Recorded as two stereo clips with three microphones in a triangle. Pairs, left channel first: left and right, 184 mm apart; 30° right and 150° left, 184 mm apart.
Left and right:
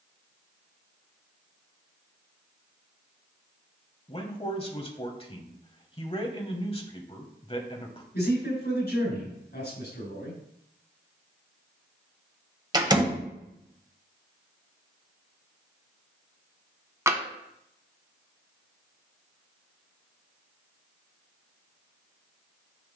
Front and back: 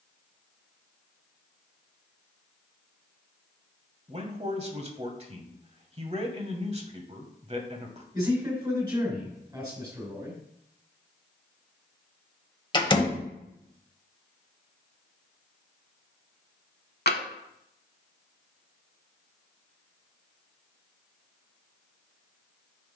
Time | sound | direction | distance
4.1 | a man speaking | 125° left | 1.1 m
8.1 | a man speaking | 85° left | 4 m
12.7 | a door slam | 55° right | 1.2 m
17.1 | tapping | 15° right | 0.8 m